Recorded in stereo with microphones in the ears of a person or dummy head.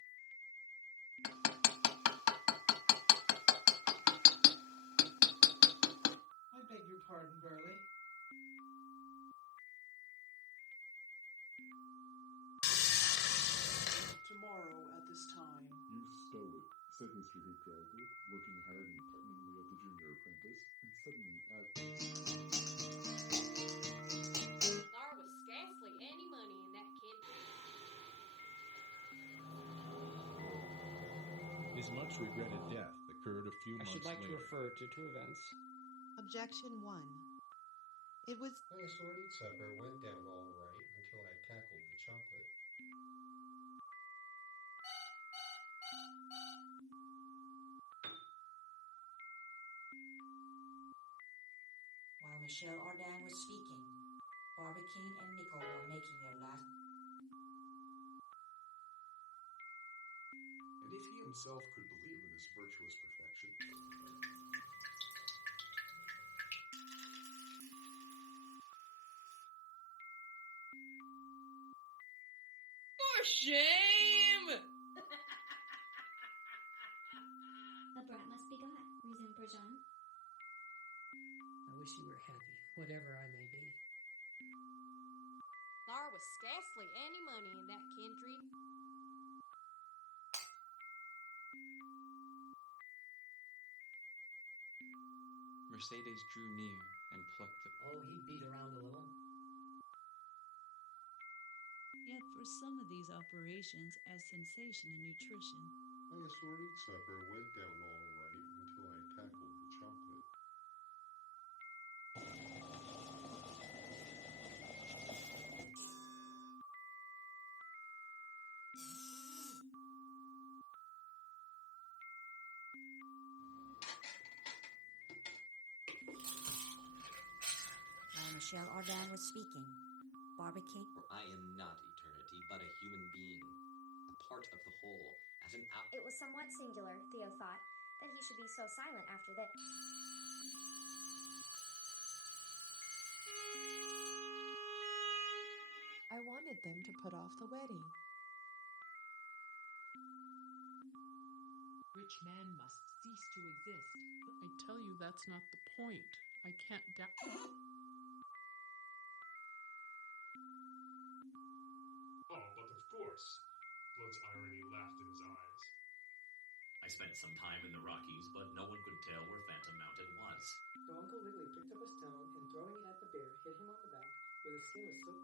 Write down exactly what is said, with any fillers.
I beg your pardon, Burley. Tomorrow at this time. You stow it, said Mister Hoopdriver, looking hard and threateningly at the junior apprentice, and suddenly at... There was scarcely any money in that kid. His much regretted death occurred a few I months later. I should like later. to refer to two events. Objection one. It was... My assorted supper went down all right until I tackled the chocolate. While Michelle Ardan was speaking, Barbicane and Nickel were making their last... And if he himself could believe in this virtuous perfection... For shame! The brat must be got, resumed Prejean. I wish you were happy, whatever I may be. There was scarcely any money in that country. Mercedes drew near and plucked the... Oh, he beat around a little. Yet for some of these operations, as sensation and nutrition... My assorted supper went down all right until I tackled the chocolate. While Michelle Ardan was speaking, Barbicane... For I am not eternity, but a human being, a part of the whole, as an out... It was somewhat singular, Theo thought, that he should be so silent after this. I wanted them to put off the wedding. Rich man must cease to exist. I tell you that's not the point. I can't doubt... Oh, but of course. Blood's irony laughed in his eyes. I spent some time in the Rockies, but no one could tell where Phantom Mountain was. So Uncle Wiggily picked up a stone and throwing it at the bear, hit him on the back with a skin of silk.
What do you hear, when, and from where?
1.2 s hammering: 80° left, 1.1 m
6.5 s a man speaking: 35° right (ahead or behind), 6 m
12.6 s sawing: 50° left (ahead or behind), 1.1 m
14.2 s a woman speaking: 15° left (ahead or behind), 3.5 m
15.9 s a man speaking: 30° right (ahead or behind), 1.4 m
21.8 s a guitar: 15° right (ahead or behind), 3 m
24.9 s a woman speaking: 5° right (ahead or behind), 3 m
27.2 s singing: 35° right (ahead or behind), 2 m
31.7 s a man speaking: 30° right (ahead or behind), 0.6 m
33.8 s a man speaking: 30° right (ahead or behind), 0.8 m
36.2 s a woman speaking: 20° left (ahead or behind), 0.5 m
38.7 s a man speaking: 25° right (ahead or behind), 5.5 m
44.8 s an alarm clock: 15° left (ahead or behind), 3.5 m
48.0 s a piano: 50° right (ahead or behind), 1.6 m
52.2 s a woman speaking: 25° right (ahead or behind), 6.5 m
55.6 s a piano: 5° right (ahead or behind), 5 m
60.8 s a man speaking: 30° right (ahead or behind), 3 m
63.6 s dripping: 10° right (ahead or behind), 3.5 m
66.7 s a dropped coin: 55° right (ahead or behind), 2.5 m
73.0 s a shout: 30° right (ahead or behind), 1.2 m
75.0 s laughter: 15° left (ahead or behind), 2.5 m
78.0 s a woman speaking: 40° right (ahead or behind), 1.9 m
81.7 s a man speaking: 40° right (ahead or behind), 1.1 m
85.9 s a woman speaking: 20° left (ahead or behind), 0.7 m
90.3 s breaking glass: 55° right (ahead or behind), 2.5 m
95.7 s a man speaking: 5° right (ahead or behind), 1.5 m
97.8 s a man speaking: 45° right (ahead or behind), 4.5 m
102.0 s a woman speaking: 35° left (ahead or behind), 0.6 m
106.1 s a man speaking: 15° left (ahead or behind), 2.5 m
112.2 s boiling: 5° left (ahead or behind), 3 m
115.8 s a chime: 10° right (ahead or behind), 6.5 m
118.8 s a zipper: centre (ahead or behind), 1.0 m
123.4 s dishes clattering: 35° left (ahead or behind), 1.4 m
125.9 s chewing: 40° right (ahead or behind), 4 m
128.1 s a woman speaking: 50° right (ahead or behind), 0.6 m
130.9 s a man speaking: 25° left (ahead or behind), 2 m
135.9 s a woman speaking: 15° left (ahead or behind), 1.2 m
139.6 s a bell: 25° right (ahead or behind), 2 m
143.3 s a violin: 35° right (ahead or behind), 2 m
146.1 s a woman speaking: 20° right (ahead or behind), 0.8 m
151.9 s a woman speaking: 40° right (ahead or behind), 1.0 m
154.4 s a woman speaking: 60° right (ahead or behind), 0.6 m
157.2 s a cupboard door: 25° left (ahead or behind), 1.0 m
162.3 s a man speaking: 30° left (ahead or behind), 4 m
166.8 s a man speaking: 80° right, 2.5 m
170.9 s a man speaking: 20° right (ahead or behind), 3.5 m